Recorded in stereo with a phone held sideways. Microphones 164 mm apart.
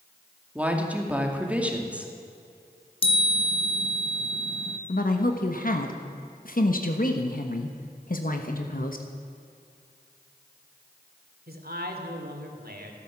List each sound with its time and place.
0.6 s a woman speaking: 10° right (ahead or behind), 2 m
3.0 s a chime: 35° left (ahead or behind), 1.1 m
4.9 s a woman speaking: 60° left (ahead or behind), 1.1 m
11.5 s a man speaking: 70° right (ahead or behind), 2.5 m